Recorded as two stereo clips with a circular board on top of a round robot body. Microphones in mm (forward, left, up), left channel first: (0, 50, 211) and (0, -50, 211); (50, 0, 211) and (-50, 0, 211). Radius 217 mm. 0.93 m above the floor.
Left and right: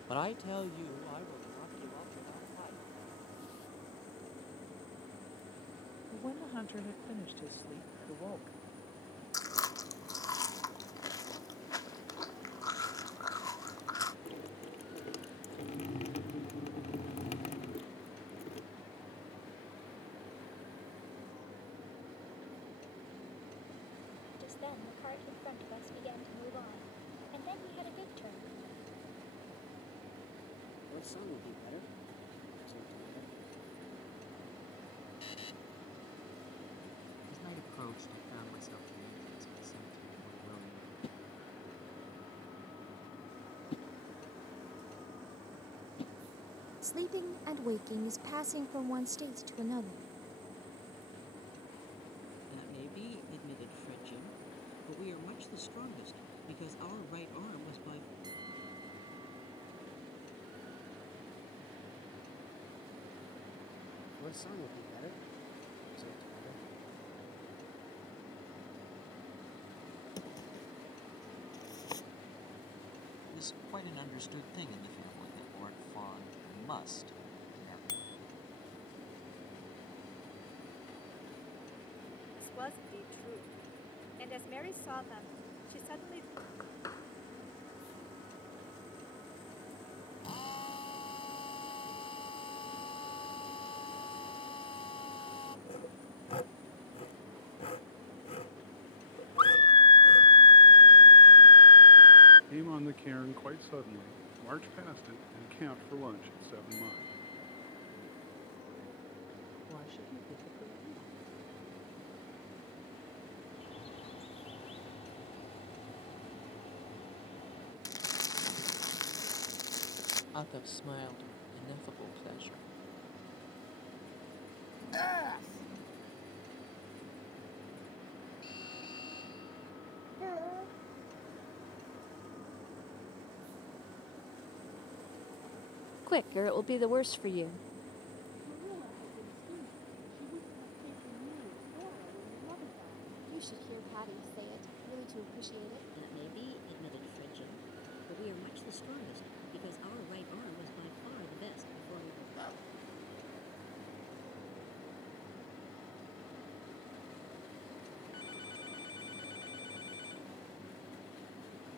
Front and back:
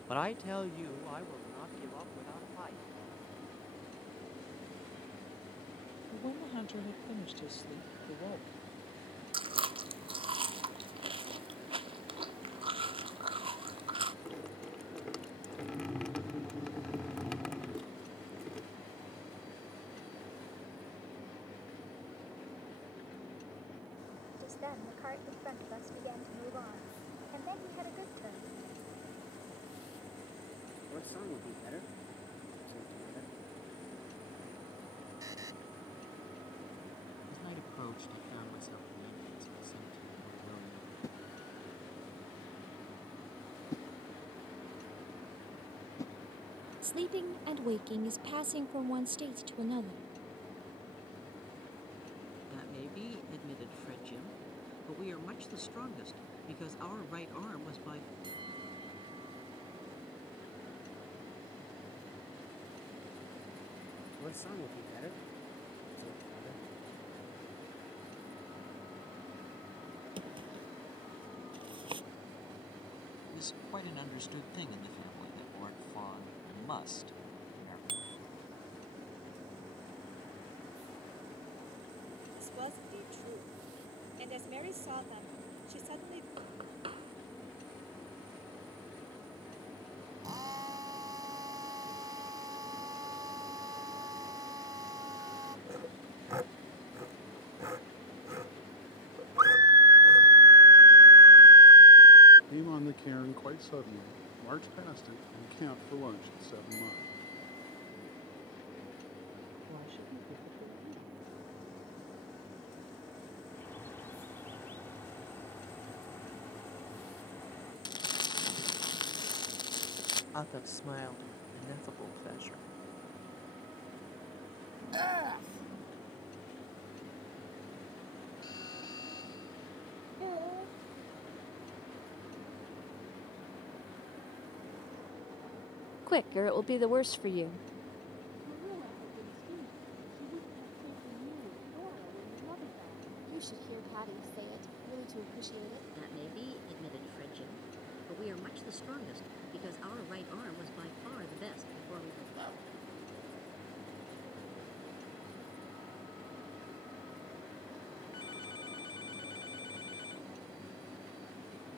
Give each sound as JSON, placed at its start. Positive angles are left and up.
{"t": 0.1, "sound": "a man speaking", "azimuth_deg": 70}
{"t": 6.1, "sound": "a woman speaking", "azimuth_deg": 20}
{"t": 9.3, "sound": "chewing", "azimuth_deg": 145}
{"t": 14.2, "sound": "dripping", "azimuth_deg": 85}
{"t": 24.4, "sound": "a woman speaking", "azimuth_deg": 115}
{"t": 30.9, "sound": "a man speaking", "azimuth_deg": 75}
{"t": 35.2, "sound": "a buzzer", "azimuth_deg": 120}
{"t": 37.3, "sound": "a man speaking", "azimuth_deg": 40}
{"t": 41.0, "sound": "a whoosh", "azimuth_deg": 60}
{"t": 46.8, "sound": "a woman speaking", "azimuth_deg": -145}
{"t": 52.5, "sound": "a woman speaking", "azimuth_deg": 80}
{"t": 58.2, "sound": "a bell", "azimuth_deg": -140}
{"t": 64.2, "sound": "a man speaking", "azimuth_deg": 60}
{"t": 70.2, "sound": "a drawer", "azimuth_deg": 140}
{"t": 73.2, "sound": "a man speaking", "azimuth_deg": 45}
{"t": 77.9, "sound": "a bicycle bell", "azimuth_deg": 140}
{"t": 82.3, "sound": "a woman speaking", "azimuth_deg": 165}
{"t": 86.4, "sound": "knocking", "azimuth_deg": 150}
{"t": 90.2, "sound": "a drill", "azimuth_deg": 125}
{"t": 95.7, "sound": "sawing", "azimuth_deg": 120}
{"t": 99.4, "sound": "a scream", "azimuth_deg": 125}
{"t": 102.5, "sound": "a man speaking", "azimuth_deg": -20}
{"t": 106.7, "sound": "a bell", "azimuth_deg": 55}
{"t": 109.7, "sound": "a woman speaking", "azimuth_deg": 180}
{"t": 113.5, "sound": "a bird", "azimuth_deg": 70}
{"t": 117.8, "sound": "crumpling", "azimuth_deg": 40}
{"t": 120.3, "sound": "a woman speaking", "azimuth_deg": 60}
{"t": 124.8, "sound": "a shout", "azimuth_deg": 140}
{"t": 128.4, "sound": "an alarm", "azimuth_deg": 50}
{"t": 130.2, "sound": "a child speaking", "azimuth_deg": -155}
{"t": 136.1, "sound": "a woman speaking", "azimuth_deg": 45}
{"t": 138.3, "sound": "a woman speaking", "azimuth_deg": -130}
{"t": 143.3, "sound": "a woman speaking", "azimuth_deg": -135}
{"t": 145.9, "sound": "a woman speaking", "azimuth_deg": 100}
{"t": 152.3, "sound": "a dog barking", "azimuth_deg": 140}
{"t": 158.1, "sound": "a phone ringing", "azimuth_deg": 45}